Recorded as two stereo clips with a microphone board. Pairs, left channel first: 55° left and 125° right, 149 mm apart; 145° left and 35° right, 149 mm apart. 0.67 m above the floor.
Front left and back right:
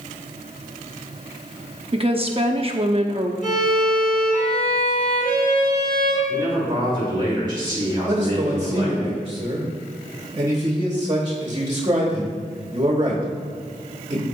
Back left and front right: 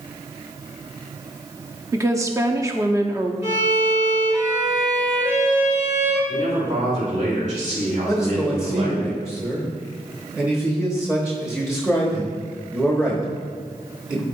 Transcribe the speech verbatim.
Because Spanish women are... He never bothered later to see how... Let us go and see him, sir. And if he is such as you describe him, you are right.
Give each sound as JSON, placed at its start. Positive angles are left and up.
{"t": 1.9, "sound": "a woman speaking", "azimuth_deg": -95, "distance_m": 0.7}
{"t": 3.4, "sound": "a violin", "azimuth_deg": 35, "distance_m": 3.0}
{"t": 6.3, "sound": "a man speaking", "azimuth_deg": -65, "distance_m": 3.0}
{"t": 8.1, "sound": "a man speaking", "azimuth_deg": -115, "distance_m": 1.1}